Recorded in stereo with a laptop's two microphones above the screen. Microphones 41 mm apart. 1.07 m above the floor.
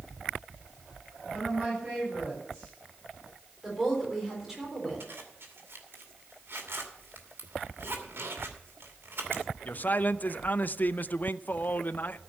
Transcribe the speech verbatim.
One of my favorites. The bowl that we had the trouble with. Your silence is honesty, Mister Wingfold, and I,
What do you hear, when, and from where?
1.3 s a woman speaking: 10° right (ahead or behind), 6 m
3.6 s a woman speaking: 15° right (ahead or behind), 4 m
5.0 s a zipper: 80° right, 2.5 m
9.7 s a man speaking: 50° left (ahead or behind), 0.6 m